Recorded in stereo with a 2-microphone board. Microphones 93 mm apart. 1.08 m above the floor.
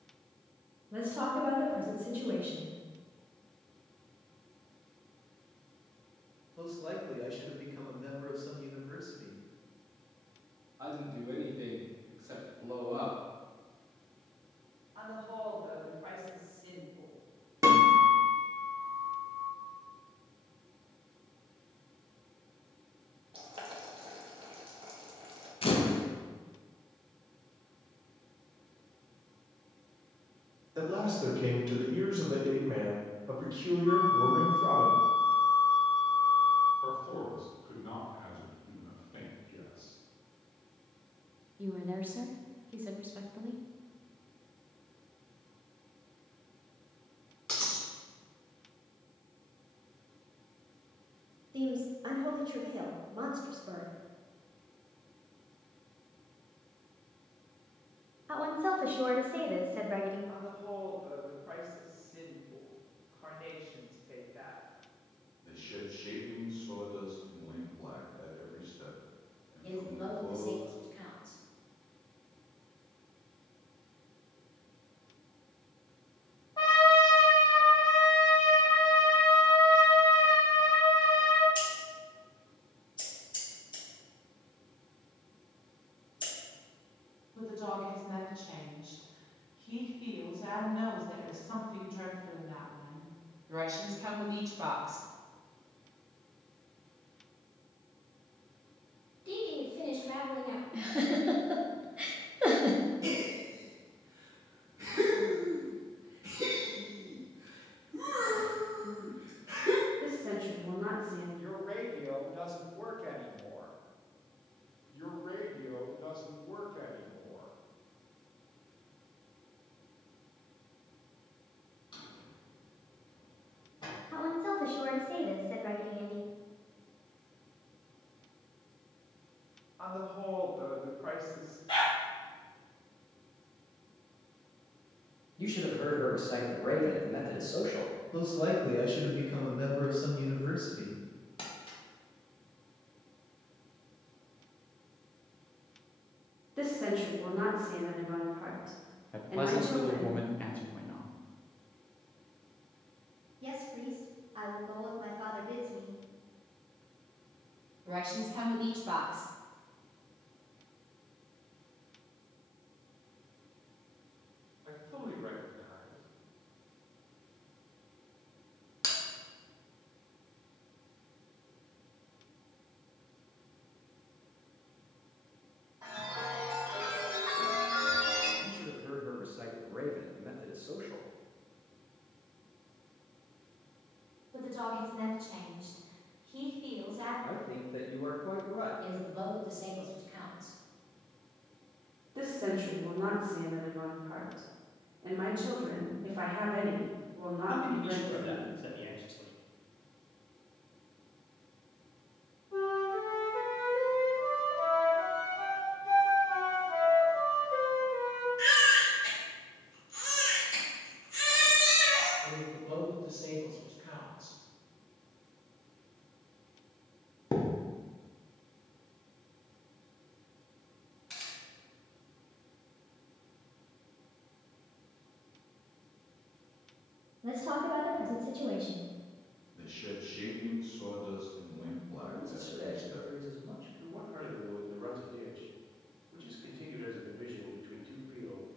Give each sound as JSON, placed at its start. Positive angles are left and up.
{"t": 0.9, "sound": "a woman speaking", "side_deg": -20, "distance_m": 0.9}
{"t": 6.6, "sound": "a man speaking", "side_deg": 0, "distance_m": 1.4}
{"t": 10.8, "sound": "a man speaking", "side_deg": -40, "distance_m": 1.2}
{"t": 14.9, "sound": "a woman speaking", "side_deg": -85, "distance_m": 1.7}
{"t": 17.6, "sound": "a guitar", "side_deg": -35, "distance_m": 0.8}
{"t": 23.3, "sound": "boiling", "side_deg": -75, "distance_m": 0.8}
{"t": 25.6, "sound": "a camera shutter", "side_deg": 75, "distance_m": 0.5}
{"t": 30.8, "sound": "a man speaking", "side_deg": -40, "distance_m": 1.8}
{"t": 33.9, "sound": "a flute", "side_deg": 50, "distance_m": 2.0}
{"t": 36.8, "sound": "a man speaking", "side_deg": 80, "distance_m": 1.4}
{"t": 41.6, "sound": "a woman speaking", "side_deg": -20, "distance_m": 0.6}
{"t": 47.5, "sound": "a dropped coin", "side_deg": 15, "distance_m": 1.8}
{"t": 51.5, "sound": "a woman speaking", "side_deg": -50, "distance_m": 0.8}
{"t": 58.3, "sound": "a woman speaking", "side_deg": -15, "distance_m": 0.7}
{"t": 60.3, "sound": "a woman speaking", "side_deg": -5, "distance_m": 0.7}
{"t": 65.4, "sound": "a man speaking", "side_deg": 40, "distance_m": 1.9}
{"t": 69.6, "sound": "a woman speaking", "side_deg": 10, "distance_m": 1.8}
{"t": 76.6, "sound": "a trumpet", "side_deg": 45, "distance_m": 0.9}
{"t": 81.5, "sound": "scissors", "side_deg": 55, "distance_m": 1.2}
{"t": 87.3, "sound": "a woman speaking", "side_deg": 60, "distance_m": 1.8}
{"t": 93.5, "sound": "a woman speaking", "side_deg": -35, "distance_m": 0.9}
{"t": 99.2, "sound": "a woman speaking", "side_deg": 70, "distance_m": 1.6}
{"t": 100.7, "sound": "a giggle", "side_deg": -10, "distance_m": 0.6}
{"t": 103.0, "sound": "a gasp", "side_deg": -35, "distance_m": 1.4}
{"t": 110.0, "sound": "a woman speaking", "side_deg": -40, "distance_m": 0.9}
{"t": 111.4, "sound": "a man speaking", "side_deg": 0, "distance_m": 1.1}
{"t": 114.9, "sound": "a man speaking", "side_deg": 50, "distance_m": 0.9}
{"t": 121.9, "sound": "a drawer", "side_deg": 55, "distance_m": 1.6}
{"t": 124.1, "sound": "a woman speaking", "side_deg": 15, "distance_m": 0.7}
{"t": 129.8, "sound": "a woman speaking", "side_deg": 5, "distance_m": 1.1}
{"t": 131.7, "sound": "a dog barking", "side_deg": 65, "distance_m": 1.6}
{"t": 135.4, "sound": "a man speaking", "side_deg": 45, "distance_m": 1.3}
{"t": 138.1, "sound": "a man speaking", "side_deg": 55, "distance_m": 1.1}
{"t": 141.4, "sound": "crumpling", "side_deg": 65, "distance_m": 0.9}
{"t": 146.6, "sound": "a woman speaking", "side_deg": -5, "distance_m": 1.0}
{"t": 149.1, "sound": "a man speaking", "side_deg": 15, "distance_m": 0.7}
{"t": 153.4, "sound": "a woman speaking", "side_deg": -70, "distance_m": 0.9}
{"t": 157.8, "sound": "a woman speaking", "side_deg": -55, "distance_m": 1.3}
{"t": 164.6, "sound": "a man speaking", "side_deg": -80, "distance_m": 1.5}
{"t": 168.8, "sound": "a bell", "side_deg": 35, "distance_m": 0.8}
{"t": 175.8, "sound": "a chime", "side_deg": -35, "distance_m": 1.8}
{"t": 178.4, "sound": "a man speaking", "side_deg": -20, "distance_m": 0.7}
{"t": 184.3, "sound": "a woman speaking", "side_deg": -75, "distance_m": 1.5}
{"t": 187.2, "sound": "a woman speaking", "side_deg": 75, "distance_m": 0.5}
{"t": 188.8, "sound": "a woman speaking", "side_deg": -35, "distance_m": 1.9}
{"t": 192.2, "sound": "a woman speaking", "side_deg": -60, "distance_m": 1.2}
{"t": 197.5, "sound": "a man speaking", "side_deg": 70, "distance_m": 1.0}
{"t": 202.5, "sound": "a flute", "side_deg": 40, "distance_m": 1.8}
{"t": 208.4, "sound": "a baby crying", "side_deg": 40, "distance_m": 1.7}
{"t": 212.2, "sound": "a woman speaking", "side_deg": 75, "distance_m": 1.6}
{"t": 217.3, "sound": "a thud", "side_deg": 45, "distance_m": 0.7}
{"t": 221.1, "sound": "a camera shutter", "side_deg": 5, "distance_m": 1.7}
{"t": 227.2, "sound": "a woman speaking", "side_deg": -60, "distance_m": 0.6}
{"t": 229.6, "sound": "a man speaking", "side_deg": 35, "distance_m": 1.5}
{"t": 232.1, "sound": "a man speaking", "side_deg": -30, "distance_m": 1.0}
{"t": 233.8, "sound": "a man speaking", "side_deg": -60, "distance_m": 1.0}